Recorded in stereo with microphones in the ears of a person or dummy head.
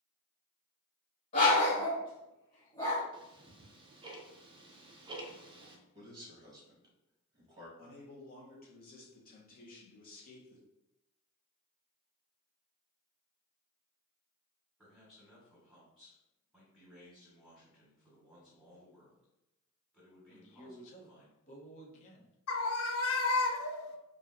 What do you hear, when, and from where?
1.3 s a dog barking: 35° left (ahead or behind), 1.5 m; by 3.0 s 20° left (ahead or behind), 2.5 m
3.1 s ticking: 20° right (ahead or behind), 0.6 m
5.9 s a man speaking: 20° right (ahead or behind), 1.8 m
7.8 s a man speaking: 45° left (ahead or behind), 1.1 m
14.8 s a man speaking: centre (ahead or behind), 1.8 m
20.3 s a man speaking: 40° left (ahead or behind), 1.2 m
22.5 s a scream: 65° left (ahead or behind), 0.7 m